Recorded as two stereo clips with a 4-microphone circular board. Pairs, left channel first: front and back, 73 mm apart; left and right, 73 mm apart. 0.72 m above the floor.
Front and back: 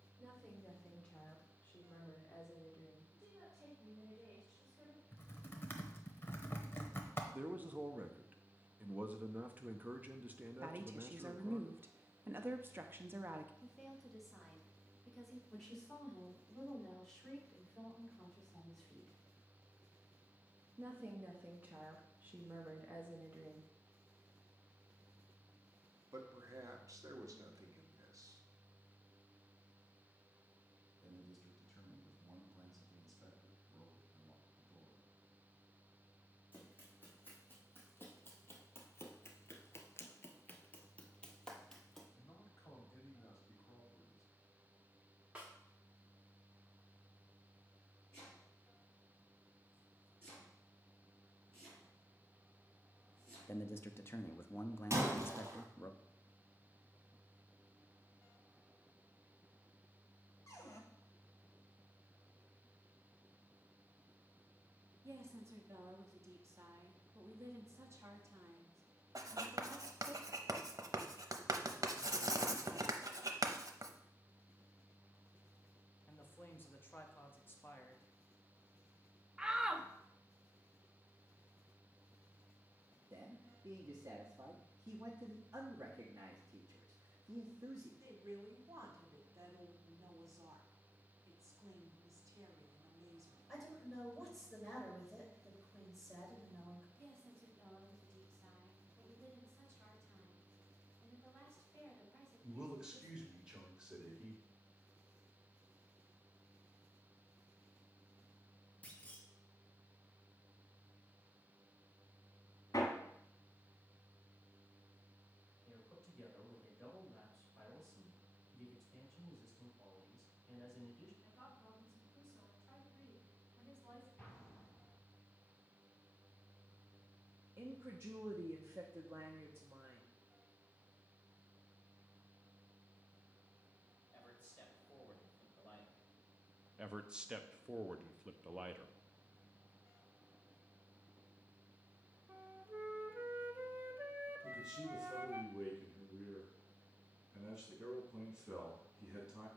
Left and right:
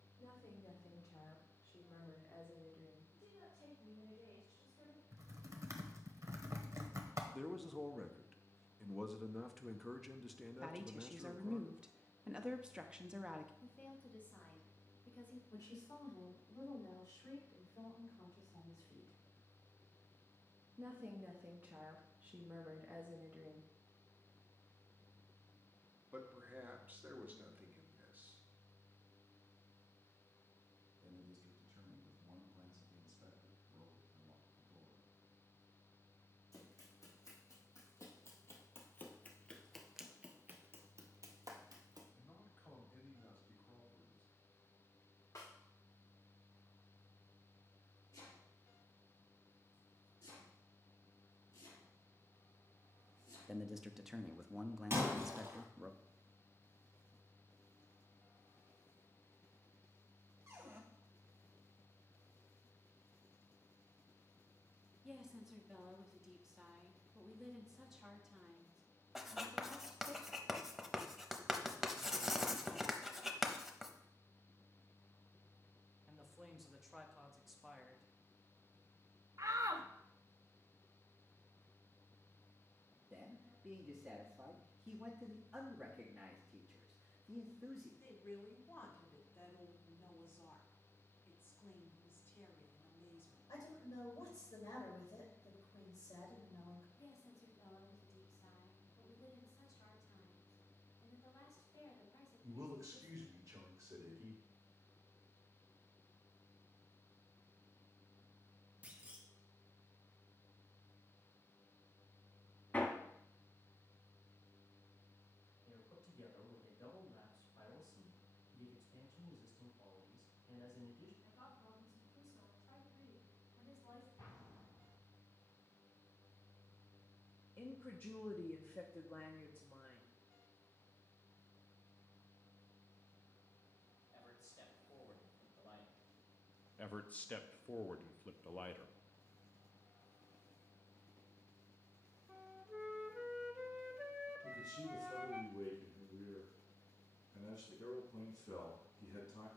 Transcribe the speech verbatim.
Nothing, nothing, child, she murmured as in a dream. It did not take me many days to sort of... There was his whole record. And was it enough to encourage him to stand up to the master? Fatty tissues are removed, and other obstructions eradicated. He failed to decide, because he, when she saw him, little Nell shrieked and fell unconscious on his feet. Nothing, nothing, child, she murmured as in a dream. But perhaps there was nothing in this. Then the district determined with one glance at the inspector, rolled and locked the door. Then the district attorney, with one glance at the inspector, wrote. Yes, answered Bella with a deep sigh, but we live in such hard times. And the flames of the tripods expired. Ow! Then, being dissatisfied, he went to the unrecognized teachers, the enthusiasts. They really wanted it, that old Noah's Ark, exclaimed Miss Terry in amazement. I don't know what's the matter with it, the Queen said in melancholy. Yes, answered Bella with a deep sigh, but we live in such hard times. And at the last fair, the price of... You will excuse me, Chunk, said Eddie. Together with a double latch vital seat, the expansion resistant qualities, and as an addition, I got Robinson Crusoe, tried reading, and his life. Incredulity infected Lanyard's mind. Everett stepped forward and flipped the lighter. Everett stepped forward and flipped the lighter. He could see the feathery wake in her rear, and as the aeroplane fell, he had time.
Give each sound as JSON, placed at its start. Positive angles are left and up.
{"t": 0.2, "sound": "a woman speaking", "azimuth_deg": 90, "distance_m": 2.0}
{"t": 3.1, "sound": "a woman speaking", "azimuth_deg": 90, "distance_m": 2.5}
{"t": 5.1, "sound": "typing on a keyboard", "azimuth_deg": -55, "distance_m": 0.9}
{"t": 7.3, "sound": "a man speaking", "azimuth_deg": 180, "distance_m": 0.6}
{"t": 10.6, "sound": "a woman speaking", "azimuth_deg": -160, "distance_m": 0.5}
{"t": 13.6, "sound": "a woman speaking", "azimuth_deg": 90, "distance_m": 1.1}
{"t": 15.5, "sound": "a woman speaking", "azimuth_deg": 80, "distance_m": 2.0}
{"t": 20.8, "sound": "a woman speaking", "azimuth_deg": -140, "distance_m": 1.1}
{"t": 26.1, "sound": "a man speaking", "azimuth_deg": -150, "distance_m": 1.1}
{"t": 31.0, "sound": "a man speaking", "azimuth_deg": -80, "distance_m": 1.8}
{"t": 36.5, "sound": "running footsteps", "azimuth_deg": 65, "distance_m": 2.5}
{"t": 42.1, "sound": "a man speaking", "azimuth_deg": 35, "distance_m": 2.0}
{"t": 45.4, "sound": "a snare drum", "azimuth_deg": 110, "distance_m": 2.0}
{"t": 48.1, "sound": "chopping", "azimuth_deg": 80, "distance_m": 4.5}
{"t": 53.5, "sound": "a man speaking", "azimuth_deg": -10, "distance_m": 0.6}
{"t": 54.9, "sound": "breaking glass", "azimuth_deg": -135, "distance_m": 2.0}
{"t": 60.5, "sound": "a cupboard door", "azimuth_deg": -40, "distance_m": 1.3}
{"t": 65.0, "sound": "a woman speaking", "azimuth_deg": -170, "distance_m": 1.2}
{"t": 69.2, "sound": "writing", "azimuth_deg": -175, "distance_m": 0.7}
{"t": 76.1, "sound": "a man speaking", "azimuth_deg": -5, "distance_m": 0.9}
{"t": 79.4, "sound": "a shout", "azimuth_deg": -105, "distance_m": 0.7}
{"t": 83.1, "sound": "a man speaking", "azimuth_deg": -155, "distance_m": 1.3}
{"t": 88.0, "sound": "a woman speaking", "azimuth_deg": 145, "distance_m": 1.5}
{"t": 93.5, "sound": "a woman speaking", "azimuth_deg": 90, "distance_m": 3.0}
{"t": 97.0, "sound": "a woman speaking", "azimuth_deg": 75, "distance_m": 3.5}
{"t": 102.4, "sound": "a man speaking", "azimuth_deg": -105, "distance_m": 1.7}
{"t": 108.8, "sound": "a clunk", "azimuth_deg": -45, "distance_m": 0.9}
{"t": 112.7, "sound": "hammering", "azimuth_deg": 25, "distance_m": 1.3}
{"t": 115.7, "sound": "a man speaking", "azimuth_deg": 85, "distance_m": 3.5}
{"t": 121.2, "sound": "a woman speaking", "azimuth_deg": 70, "distance_m": 4.0}
{"t": 124.2, "sound": "an explosion", "azimuth_deg": 70, "distance_m": 3.5}
{"t": 127.6, "sound": "a woman speaking", "azimuth_deg": 140, "distance_m": 0.7}
{"t": 134.1, "sound": "a man speaking", "azimuth_deg": 65, "distance_m": 2.5}
{"t": 136.8, "sound": "a man speaking", "azimuth_deg": 125, "distance_m": 0.6}
{"t": 142.3, "sound": "a flute", "azimuth_deg": -160, "distance_m": 0.5}
{"t": 144.4, "sound": "a man speaking", "azimuth_deg": 100, "distance_m": 4.5}